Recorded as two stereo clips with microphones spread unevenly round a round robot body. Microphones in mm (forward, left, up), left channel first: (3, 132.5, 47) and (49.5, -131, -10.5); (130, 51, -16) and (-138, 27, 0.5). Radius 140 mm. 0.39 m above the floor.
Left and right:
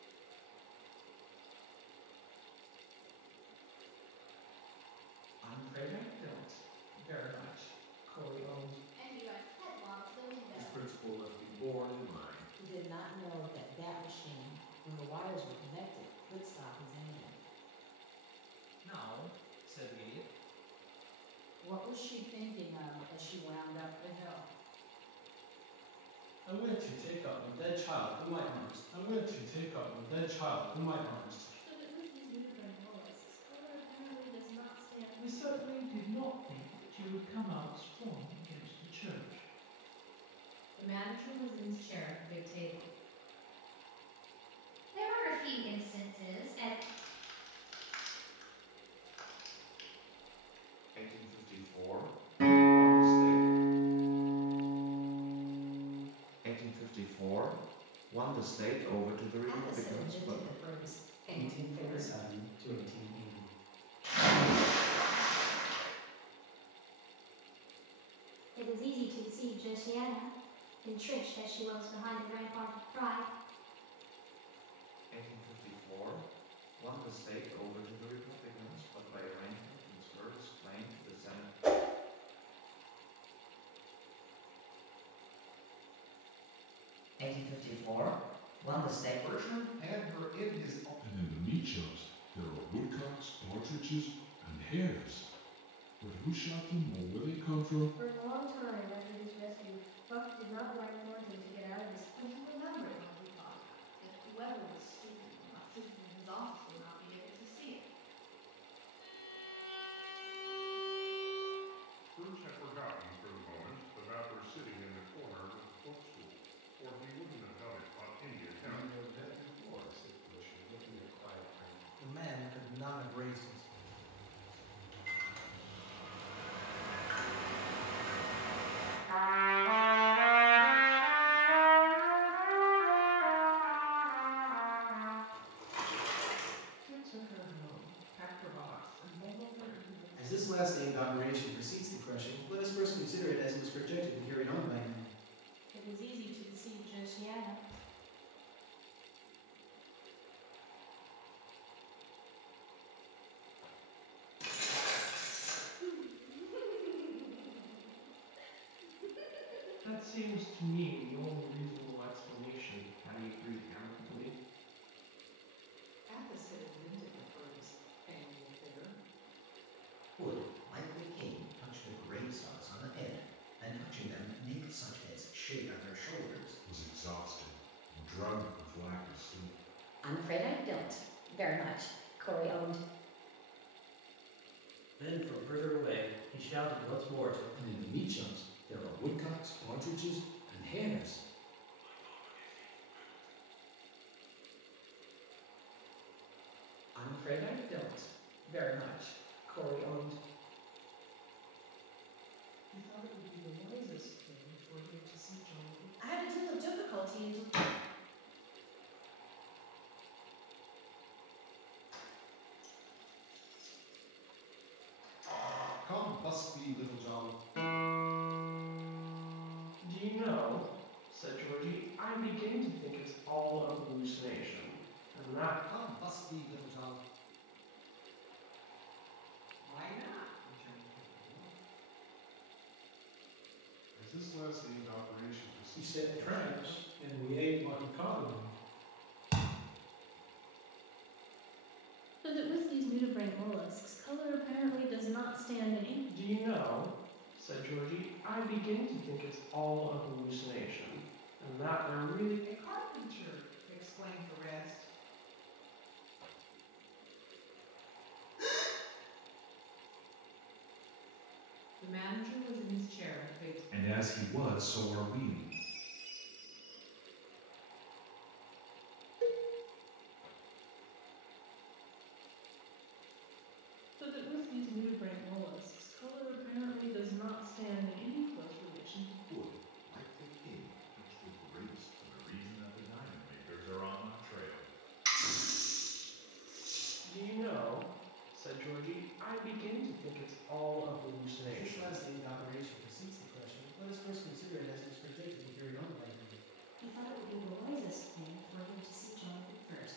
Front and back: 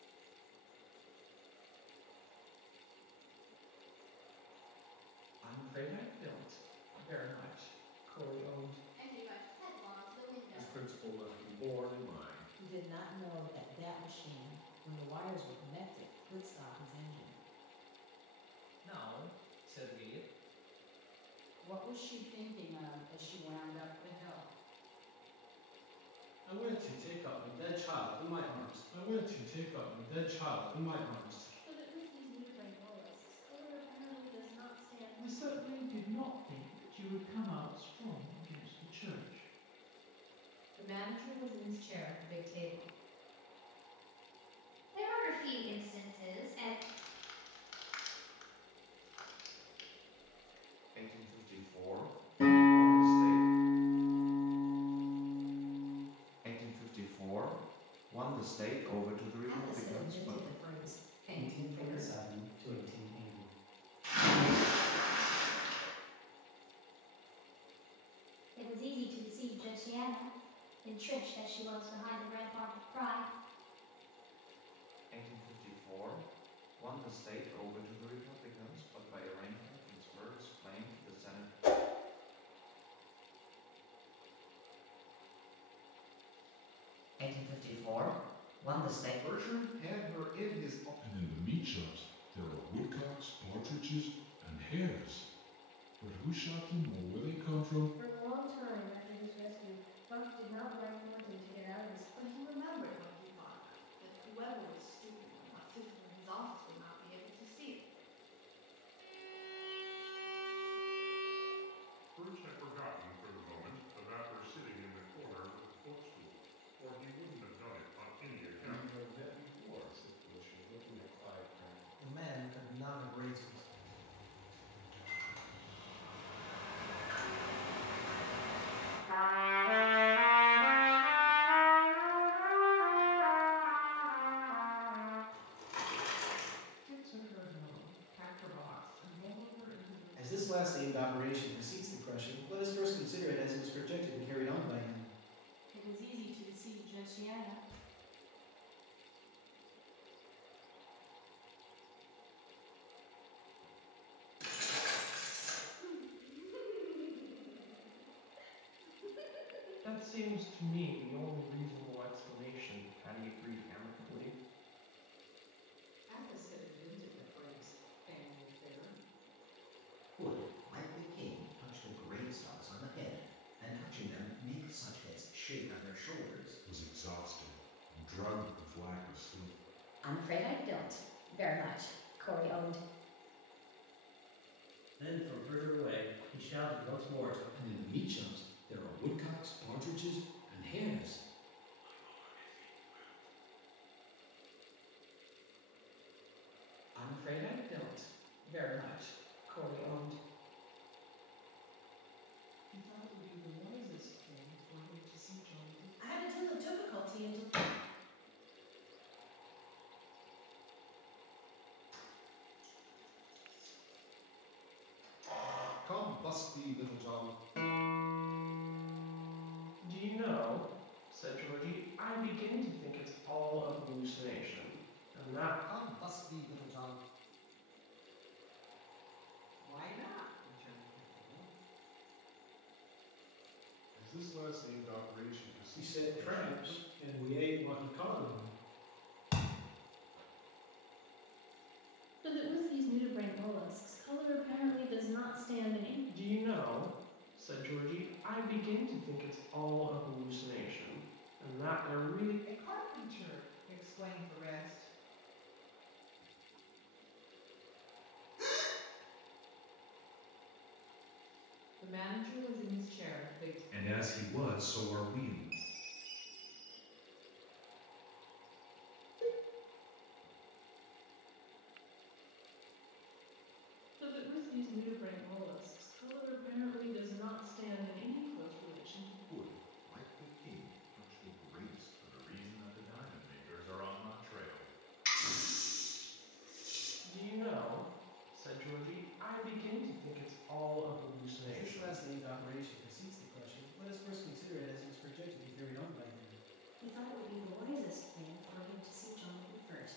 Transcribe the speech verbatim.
I'm afraid I don't. Very much. Corey owned. And he runs headlong to the window. This principle must be borne in mind. He did not know that that machine, when the wires were connected, could stop his engine. No, said the idiot. What was she thinking of as she wound up the hill? I went to take up the dead child in my arms. I went to take up the dead child in my arms. The witness is weird by Wallace. However, apparently does not stand. I certainly did not think that you would come out strong against the church. The manager was in his chair at the big table. There are a few instances at eighteen fifty-four. eighteen fifty-four won the state over to the Republicans, but eighteen forty-seven to eighteen eighty. It was easy to deceive Josiana, entrenched as she was behind a rampart of pride. eighteen fifty-four won the state over to the Republicans, but by arrangement transferred his claim to the Senate. eighteen fifty-four won the state. Bertram had her in his arms. And in the meat shops, there are woodcocks, partridges, and hares. But who shot them or where they come from? For a long time after his rescue, Buck did not like Thornton to get out of his. But he remembered what he thought about it, that whoever was stupid or not fitting in his office would not be able to see it. Scrooge had forgotten for the moment about her sitting in the corner of the footstool, or he wouldn't have done it on any account. We have met before, said Bushy, looking at quiet Frank. The men could not have raised himself. Kit took her home, packed her box, and rolled over into the... As this last named operation precedes the crushing, let us first consider it as it was projected and carried on by him. It was easy to deceive Josiana. That seems to me the only reasonable explanation, Patty agreed amicably. Athos had invented the phrase, family affair. Would, like the king, touch the grave stocks on the head, and touching them, make such heads shake on their shoulders. It was exhausting, and drugged with lack of sleep. I'm afraid I don't. Very much. Corey owned. Then from further away, he shouted once more to... And in the meat shops, there are woodcocks, partridges, and hares. I'm afraid I don't. Very much. Corey owned. He thought it would be the wisest thing for him to see Jonathan. I had a deal of difficulty until... Come, Busby, Little John. Do you know, said Georgie, I begin to think it's all a hallucination. And now... Come, Busby, Little John. Why not? returned As this last named operation proceeds... He said tramps, and we ate what he called them. So that with these nudibranch mollusks, color apparently does not stand in any... Do you know, said Georgie, I begin to think it's all a hallucination, and that they're really... A carpenter, explained the rest. The manager was in his chair at the big... And as he was, so are we. So that with these nudibranch mollusks, color apparently does not stand in any close relation to... Would, like the king, touch the grapes for the reason that the diamond makers are on my trail. Do you know, said Georgie, I begin to think it's all a hallucination. As this last named operation precedes the crushing, let us first consider it as it was projected and carried on by him. He thought it would be the wisest thing for him to see Jonathan first.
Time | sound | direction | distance
5.4 | a woman speaking | 105° right | 1.4 m
9.0 | a woman speaking | 120° right | 1.0 m
10.5 | a man speaking | 100° left | 0.9 m
12.6 | a woman speaking | straight behind | 1.2 m
18.8 | a man speaking | 95° left | 1.6 m
21.6 | a woman speaking | 95° right | 0.9 m
26.5 | a man speaking | 105° right | 1.3 m
28.9 | a man speaking | 15° left | 1.6 m
31.7 | a woman speaking | 85° right | 1.0 m
35.2 | a woman speaking | 125° right | 2.0 m
40.8 | a woman speaking | 150° left | 1.4 m
44.9 | a woman speaking | 115° right | 1.1 m
46.8 | crumpling | 35° left | 0.8 m
51.0 | a man speaking | 145° left | 1.0 m
52.4 | a guitar | 65° right | 2.0 m
56.4 | a man speaking | 90° right | 1.1 m
59.5 | a woman speaking | 145° right | 1.4 m
61.3 | a man speaking | 140° left | 1.2 m
64.0 | a splash | 175° left | 1.0 m
68.6 | a woman speaking | 85° right | 1.2 m
75.1 | a man speaking | 85° left | 1.1 m
81.6 | a whoosh | straight ahead | 0.5 m
87.2 | a man speaking | 45° left | 1.6 m
89.2 | a man speaking | 150° right | 1.7 m
91.0 | a man speaking | 95° left | 1.7 m
98.0 | a woman speaking | 110° right | 1.6 m
102.2 | a woman speaking | 120° left | 1.1 m
109.0 | a violin | 105° left | 0.8 m
112.2 | a man speaking | 170° right | 0.9 m
118.5 | a man speaking | 105° right | 1.9 m
122.0 | a man speaking | 40° right | 0.9 m
123.7 | a microwave | 50° right | 0.8 m
129.1 | a trumpet | 85° right | 1.3 m
135.3 | a drawer | 60° left | 1.2 m
136.8 | a woman speaking | 55° right | 1.6 m
140.2 | a man speaking | 125° left | 1.2 m
145.7 | a woman speaking | 130° right | 1.7 m
147.7 | tearing paper | 170° right | 0.5 m
154.4 | keys jangling | 165° left | 0.7 m
155.8 | laughter | 95° right | 0.9 m
159.8 | a woman speaking | 95° left | 1.4 m
166.1 | a woman speaking | 50° right | 1.3 m
170.2 | a man speaking | 145° right | 1.6 m
176.7 | a man speaking | 65° left | 1.3 m
180.0 | a woman speaking | straight ahead | 0.9 m
185.0 | a man speaking | 105° right | 1.6 m
187.5 | a man speaking | 10° left | 0.8 m
191.8 | whispering | 100° right | 1.2 m
196.9 | a woman speaking | 150° right | 1.2 m
202.7 | a woman speaking | 25° right | 1.4 m
206.0 | a woman speaking | 50° right | 1.7 m
207.5 | a door slam | 90° left | 1.0 m
211.9 | keys jangling | 130° left | 0.7 m
215.8 | a man speaking | 55° left | 1.0 m
217.6 | a guitar | 60° left | 0.7 m
219.8 | a woman speaking | 40° left | 1.5 m
225.7 | a man speaking | 70° left | 1.4 m
229.6 | a woman speaking | 115° right | 1.9 m
233.9 | a man speaking | 115° left | 1.2 m
235.8 | a man speaking | 60° right | 1.1 m
239.3 | a thud | 20° right | 0.8 m
242.2 | a woman speaking | 140° right | 0.8 m
246.1 | a woman speaking | 150° left | 0.9 m
252.4 | a woman speaking | 65° right | 1.9 m
258.4 | a gasp | 95° left | 1.1 m
261.8 | a woman speaking | 130° left | 1.1 m
263.7 | a man speaking | 75° right | 1.2 m
265.5 | a chime | 165° right | 0.5 m
269.2 | a cowbell | 75° right | 1.5 m
274.0 | a woman speaking | 130° right | 0.9 m
279.3 | a man speaking | 90° right | 1.8 m
282.0 | a man speaking | 95° right | 0.9 m
285.1 | a running tap | 30° right | 0.7 m
287.0 | a woman speaking | 125° right | 1.3 m
291.4 | a man speaking | 30° right | 1.5 m
296.8 | a woman speaking | 100° left | 1.5 m